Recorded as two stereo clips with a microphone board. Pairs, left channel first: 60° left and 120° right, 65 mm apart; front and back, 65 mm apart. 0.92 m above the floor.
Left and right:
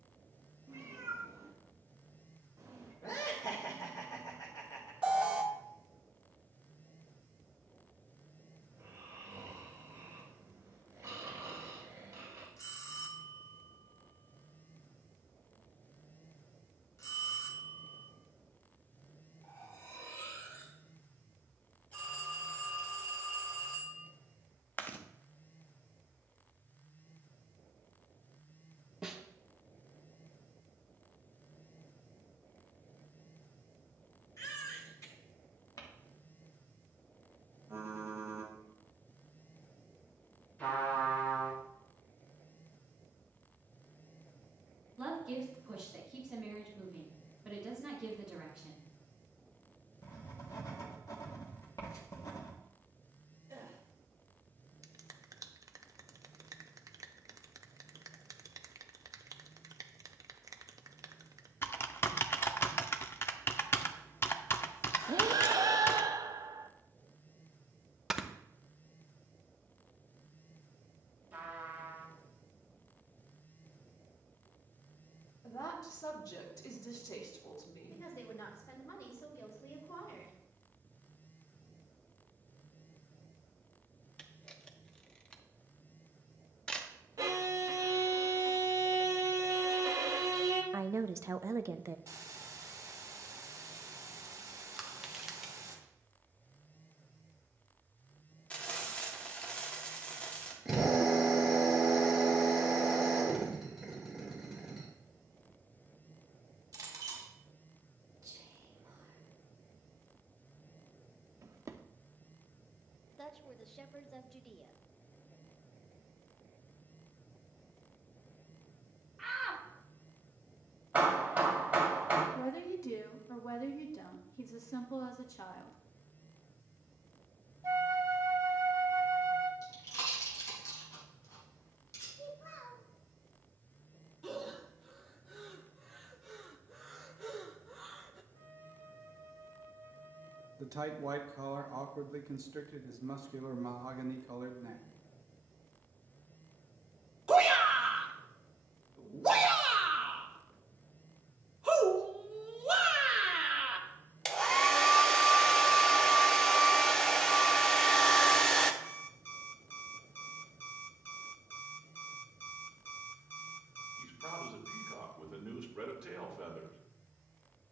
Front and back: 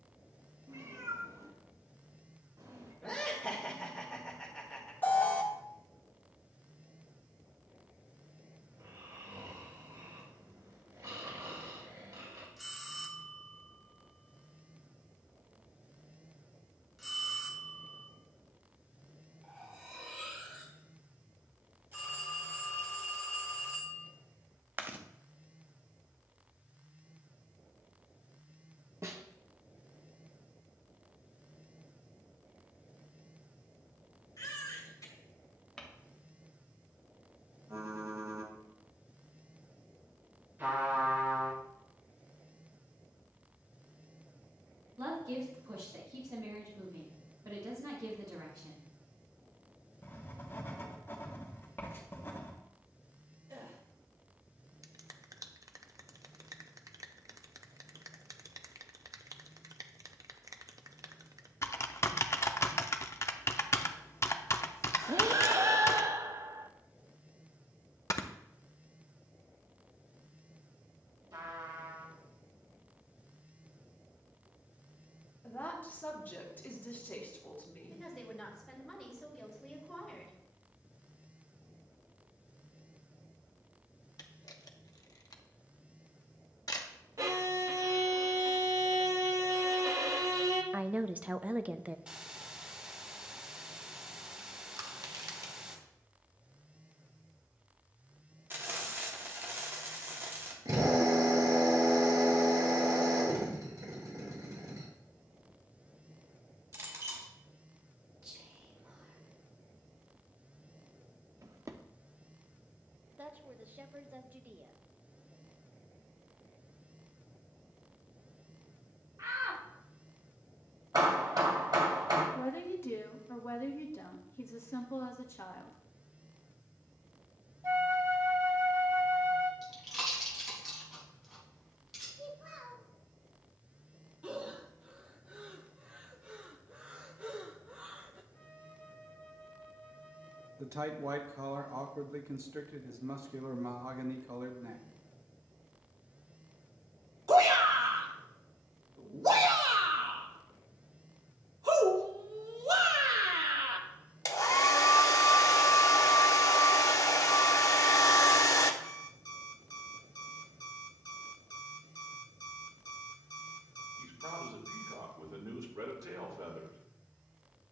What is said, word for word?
Love gives the push that keeps a marriage moving, but it does not give the direction. That subject is distasteful to me. Because they would not spend money so guiltily acquired. I noticed how elegant their... Such were the shepherds of Judea. Whether you do or whether you don't, he's as simple as a child. The tight white collar awkwardly constricted his muscular mahogany-colored neck. He's proud as a peacock with a new spread of tail feathers.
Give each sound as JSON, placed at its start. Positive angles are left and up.
{"t": 0.7, "sound": "a cat meowing", "azimuth_deg": -150, "distance_m": 4.5}
{"t": 3.0, "sound": "laughter", "azimuth_deg": 80, "distance_m": 3.0}
{"t": 5.0, "sound": "an alarm", "azimuth_deg": -50, "distance_m": 1.3}
{"t": 8.7, "sound": "snoring", "azimuth_deg": -165, "distance_m": 3.5}
{"t": 12.6, "sound": "a bell", "azimuth_deg": 90, "distance_m": 1.1}
{"t": 19.4, "sound": "cutlery clinking", "azimuth_deg": 100, "distance_m": 3.0}
{"t": 21.9, "sound": "a phone ringing", "azimuth_deg": 125, "distance_m": 4.5}
{"t": 24.8, "sound": "chewing", "azimuth_deg": 120, "distance_m": 0.7}
{"t": 29.0, "sound": "a snare drum", "azimuth_deg": 160, "distance_m": 1.0}
{"t": 34.4, "sound": "a baby crying", "azimuth_deg": 25, "distance_m": 2.0}
{"t": 35.8, "sound": "crumpling", "azimuth_deg": 80, "distance_m": 1.5}
{"t": 37.7, "sound": "typing on a keyboard", "azimuth_deg": -160, "distance_m": 1.5}
{"t": 40.6, "sound": "a trumpet", "azimuth_deg": 120, "distance_m": 4.0}
{"t": 45.0, "sound": "a woman speaking", "azimuth_deg": 160, "distance_m": 2.5}
{"t": 50.0, "sound": "writing", "azimuth_deg": 50, "distance_m": 1.8}
{"t": 53.5, "sound": "a gasp", "azimuth_deg": -155, "distance_m": 2.0}
{"t": 54.8, "sound": "a finger snap", "azimuth_deg": -150, "distance_m": 0.6}
{"t": 61.6, "sound": "typing on a keyboard", "azimuth_deg": 25, "distance_m": 0.6}
{"t": 65.1, "sound": "breathing", "azimuth_deg": -140, "distance_m": 0.6}
{"t": 68.1, "sound": "snoring", "azimuth_deg": -40, "distance_m": 0.7}
{"t": 71.3, "sound": "a trumpet", "azimuth_deg": 175, "distance_m": 2.0}
{"t": 75.4, "sound": "a woman speaking", "azimuth_deg": 60, "distance_m": 2.0}
{"t": 77.9, "sound": "a woman speaking", "azimuth_deg": 90, "distance_m": 4.0}
{"t": 84.2, "sound": "a camera shutter", "azimuth_deg": -15, "distance_m": 0.9}
{"t": 87.2, "sound": "a violin", "azimuth_deg": -150, "distance_m": 0.9}
{"t": 90.7, "sound": "a woman speaking", "azimuth_deg": -120, "distance_m": 0.6}
{"t": 92.1, "sound": "a hiss", "azimuth_deg": -105, "distance_m": 1.6}
{"t": 94.8, "sound": "crushing", "azimuth_deg": 155, "distance_m": 1.2}
{"t": 98.5, "sound": "frying", "azimuth_deg": 125, "distance_m": 1.8}
{"t": 100.7, "sound": "a drill", "azimuth_deg": 155, "distance_m": 3.5}
{"t": 106.7, "sound": "a clink", "azimuth_deg": -140, "distance_m": 2.5}
{"t": 108.2, "sound": "whispering", "azimuth_deg": -140, "distance_m": 1.4}
{"t": 111.4, "sound": "a drawer", "azimuth_deg": -150, "distance_m": 0.7}
{"t": 113.2, "sound": "a woman speaking", "azimuth_deg": 140, "distance_m": 0.8}
{"t": 119.2, "sound": "a shout", "azimuth_deg": 145, "distance_m": 1.8}
{"t": 120.9, "sound": "hammering", "azimuth_deg": 175, "distance_m": 2.0}
{"t": 122.3, "sound": "a woman speaking", "azimuth_deg": 40, "distance_m": 1.1}
{"t": 127.6, "sound": "a flute", "azimuth_deg": -140, "distance_m": 1.0}
{"t": 129.6, "sound": "a pop", "azimuth_deg": 90, "distance_m": 4.0}
{"t": 132.2, "sound": "a child speaking", "azimuth_deg": 110, "distance_m": 2.5}
{"t": 134.2, "sound": "breathing", "azimuth_deg": 150, "distance_m": 0.8}
{"t": 138.3, "sound": "a flute", "azimuth_deg": 65, "distance_m": 3.0}
{"t": 140.6, "sound": "a man speaking", "azimuth_deg": -140, "distance_m": 1.2}
{"t": 147.3, "sound": "a shout", "azimuth_deg": 165, "distance_m": 1.5}
{"t": 154.2, "sound": "a hair dryer", "azimuth_deg": -20, "distance_m": 0.7}
{"t": 158.8, "sound": "an alarm clock", "azimuth_deg": 5, "distance_m": 1.0}
{"t": 164.0, "sound": "a man speaking", "azimuth_deg": 165, "distance_m": 2.5}